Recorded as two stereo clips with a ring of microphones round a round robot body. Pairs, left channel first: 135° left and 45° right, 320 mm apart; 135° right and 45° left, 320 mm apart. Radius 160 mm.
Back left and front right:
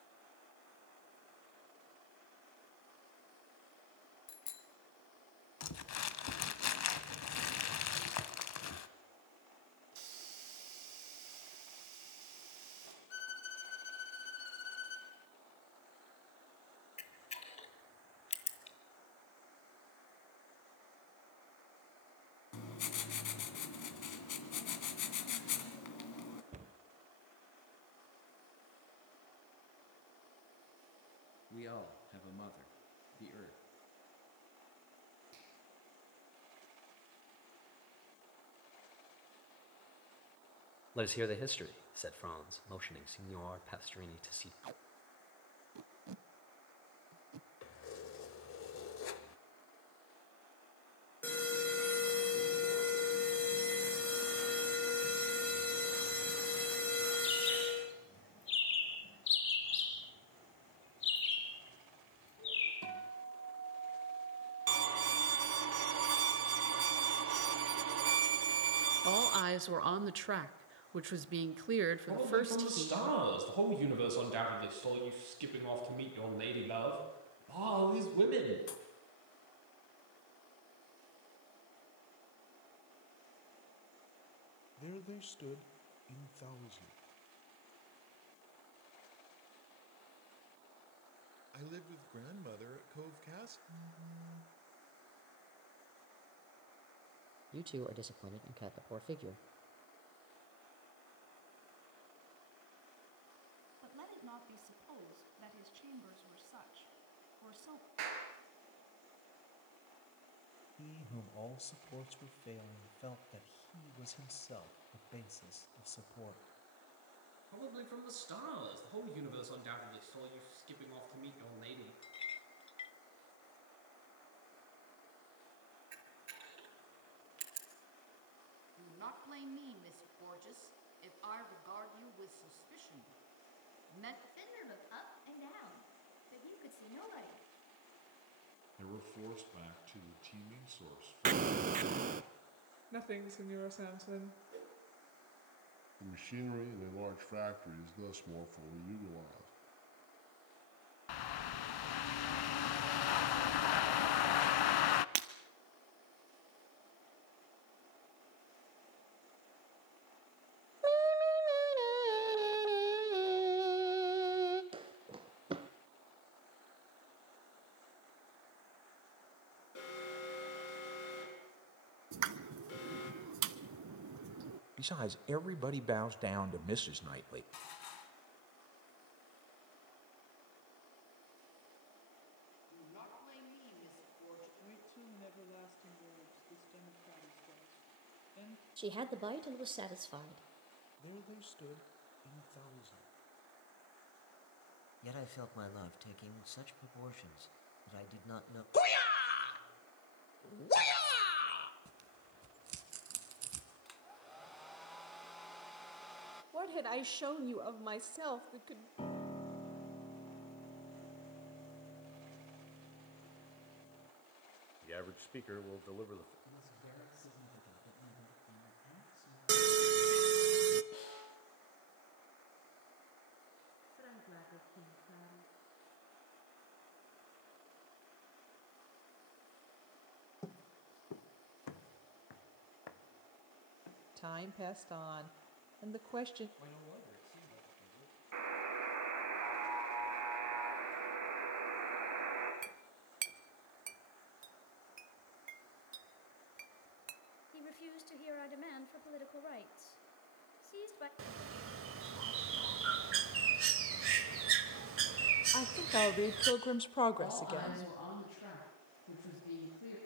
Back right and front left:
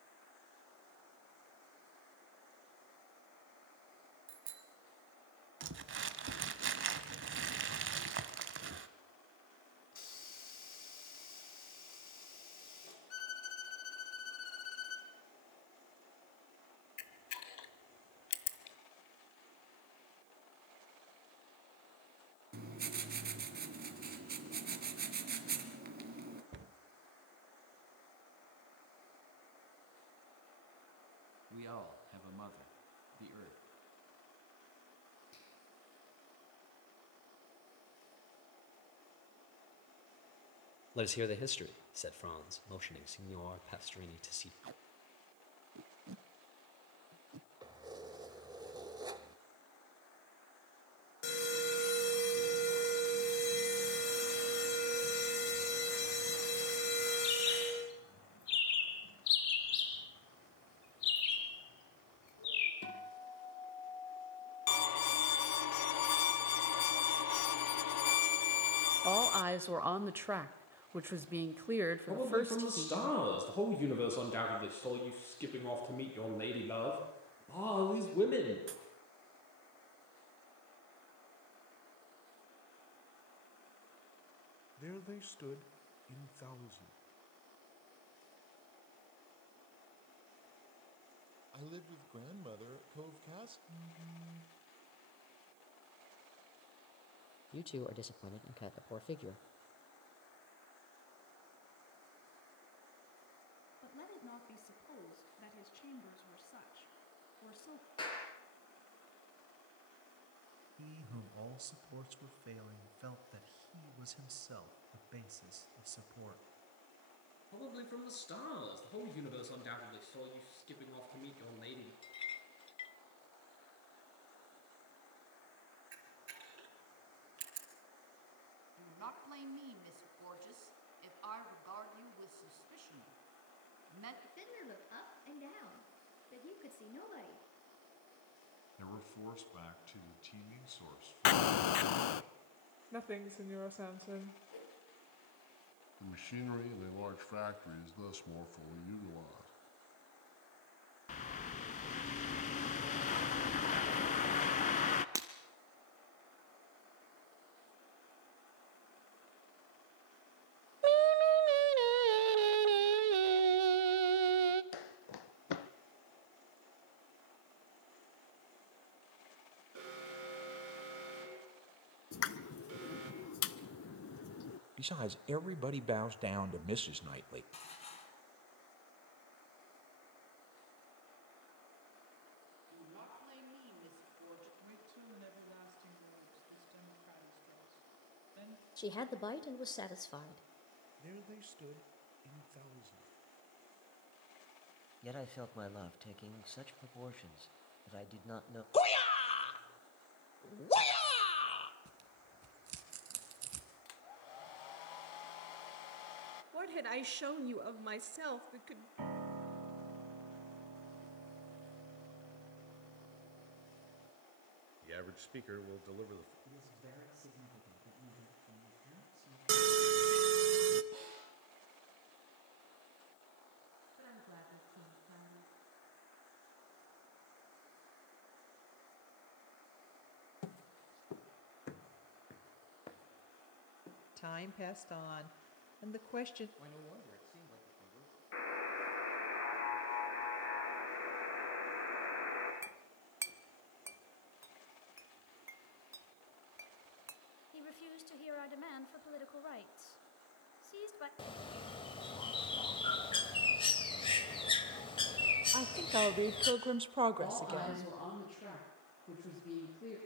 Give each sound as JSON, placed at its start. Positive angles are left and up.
{"t": 4.3, "sound": "a bicycle bell", "azimuth_deg": 95, "distance_m": 2.5}
{"t": 5.6, "sound": "crumpling", "azimuth_deg": 95, "distance_m": 1.3}
{"t": 9.9, "sound": "a hiss", "azimuth_deg": -70, "distance_m": 5.0}
{"t": 13.1, "sound": "a violin", "azimuth_deg": -175, "distance_m": 2.5}
{"t": 17.0, "sound": "a camera shutter", "azimuth_deg": -155, "distance_m": 1.8}
{"t": 22.5, "sound": "writing", "azimuth_deg": 105, "distance_m": 2.5}
{"t": 26.5, "sound": "a cupboard door", "azimuth_deg": 10, "distance_m": 0.5}
{"t": 31.5, "sound": "a man speaking", "azimuth_deg": 80, "distance_m": 2.5}
{"t": 35.3, "sound": "a finger snap", "azimuth_deg": -75, "distance_m": 10.0}
{"t": 41.0, "sound": "a man speaking", "azimuth_deg": -150, "distance_m": 1.0}
{"t": 44.6, "sound": "tape being pulled", "azimuth_deg": -10, "distance_m": 0.6}
{"t": 47.6, "sound": "keys jangling", "azimuth_deg": 115, "distance_m": 0.9}
{"t": 51.2, "sound": "an alarm", "azimuth_deg": -140, "distance_m": 6.5}
{"t": 57.2, "sound": "a bird", "azimuth_deg": -170, "distance_m": 4.0}
{"t": 62.8, "sound": "a guitar", "azimuth_deg": -75, "distance_m": 5.5}
{"t": 64.7, "sound": "a violin", "azimuth_deg": -90, "distance_m": 1.0}
{"t": 69.0, "sound": "a woman speaking", "azimuth_deg": -35, "distance_m": 1.0}
{"t": 72.1, "sound": "a man speaking", "azimuth_deg": -50, "distance_m": 7.0}
{"t": 78.7, "sound": "a pop", "azimuth_deg": 100, "distance_m": 4.0}
{"t": 84.8, "sound": "a man speaking", "azimuth_deg": 155, "distance_m": 1.0}
{"t": 91.5, "sound": "a man speaking", "azimuth_deg": -15, "distance_m": 1.1}
{"t": 93.7, "sound": "a phone buzzing", "azimuth_deg": -30, "distance_m": 1.3}
{"t": 97.5, "sound": "a man speaking", "azimuth_deg": -90, "distance_m": 0.8}
{"t": 103.8, "sound": "a woman speaking", "azimuth_deg": -75, "distance_m": 3.0}
{"t": 108.0, "sound": "a clap", "azimuth_deg": -60, "distance_m": 6.0}
{"t": 110.8, "sound": "a man speaking", "azimuth_deg": 70, "distance_m": 1.9}
{"t": 117.5, "sound": "a man speaking", "azimuth_deg": -75, "distance_m": 4.5}
{"t": 122.0, "sound": "a clink", "azimuth_deg": 180, "distance_m": 0.6}
{"t": 125.9, "sound": "a camera shutter", "azimuth_deg": 0, "distance_m": 3.5}
{"t": 128.8, "sound": "a woman speaking", "azimuth_deg": 5, "distance_m": 3.5}
{"t": 134.2, "sound": "a woman speaking", "azimuth_deg": 160, "distance_m": 4.0}
{"t": 138.8, "sound": "a man speaking", "azimuth_deg": -110, "distance_m": 3.0}
{"t": 141.2, "sound": "an explosion", "azimuth_deg": -110, "distance_m": 0.7}
{"t": 142.9, "sound": "a woman speaking", "azimuth_deg": -35, "distance_m": 1.6}
{"t": 144.5, "sound": "a whoosh", "azimuth_deg": -105, "distance_m": 5.0}
{"t": 146.0, "sound": "a man speaking", "azimuth_deg": -105, "distance_m": 1.8}
{"t": 151.1, "sound": "a bird", "azimuth_deg": 155, "distance_m": 0.8}
{"t": 155.2, "sound": "breaking glass", "azimuth_deg": -35, "distance_m": 1.2}
{"t": 160.8, "sound": "singing", "azimuth_deg": 35, "distance_m": 0.6}
{"t": 164.7, "sound": "footsteps", "azimuth_deg": -120, "distance_m": 1.0}
{"t": 169.8, "sound": "an alarm", "azimuth_deg": 90, "distance_m": 7.0}
{"t": 172.1, "sound": "a pop", "azimuth_deg": -85, "distance_m": 0.9}
{"t": 174.8, "sound": "a man speaking", "azimuth_deg": 5, "distance_m": 0.9}
{"t": 177.5, "sound": "dishes clattering", "azimuth_deg": 155, "distance_m": 2.5}
{"t": 182.7, "sound": "a woman speaking", "azimuth_deg": 95, "distance_m": 8.0}
{"t": 184.6, "sound": "a woman speaking", "azimuth_deg": 65, "distance_m": 4.5}
{"t": 188.8, "sound": "a woman speaking", "azimuth_deg": -85, "distance_m": 1.4}
{"t": 191.0, "sound": "a man speaking", "azimuth_deg": 80, "distance_m": 1.5}
{"t": 195.0, "sound": "a man speaking", "azimuth_deg": 140, "distance_m": 1.4}
{"t": 198.7, "sound": "a shout", "azimuth_deg": 170, "distance_m": 1.3}
{"t": 201.8, "sound": "tearing paper", "azimuth_deg": 0, "distance_m": 2.0}
{"t": 203.8, "sound": "a hair dryer", "azimuth_deg": -135, "distance_m": 1.3}
{"t": 206.5, "sound": "a woman speaking", "azimuth_deg": 20, "distance_m": 1.2}
{"t": 209.0, "sound": "a piano", "azimuth_deg": 60, "distance_m": 1.9}
{"t": 214.8, "sound": "a man speaking", "azimuth_deg": 55, "distance_m": 1.1}
{"t": 216.4, "sound": "a man speaking", "azimuth_deg": 105, "distance_m": 5.5}
{"t": 219.5, "sound": "an alarm", "azimuth_deg": 0, "distance_m": 0.9}
{"t": 220.9, "sound": "a snare drum", "azimuth_deg": 90, "distance_m": 7.5}
{"t": 224.0, "sound": "a woman speaking", "azimuth_deg": 80, "distance_m": 5.0}
{"t": 230.4, "sound": "footsteps", "azimuth_deg": -145, "distance_m": 0.7}
{"t": 234.2, "sound": "a woman speaking", "azimuth_deg": -105, "distance_m": 0.9}
{"t": 236.6, "sound": "a man speaking", "azimuth_deg": 140, "distance_m": 3.0}
{"t": 238.3, "sound": "a buzzer", "azimuth_deg": -85, "distance_m": 7.0}
{"t": 242.6, "sound": "a clink", "azimuth_deg": -25, "distance_m": 0.6}
{"t": 247.5, "sound": "a woman speaking", "azimuth_deg": -170, "distance_m": 1.2}
{"t": 251.2, "sound": "a bird", "azimuth_deg": -70, "distance_m": 1.6}
{"t": 255.5, "sound": "a woman speaking", "azimuth_deg": 90, "distance_m": 1.0}
{"t": 257.2, "sound": "a woman speaking", "azimuth_deg": 160, "distance_m": 7.5}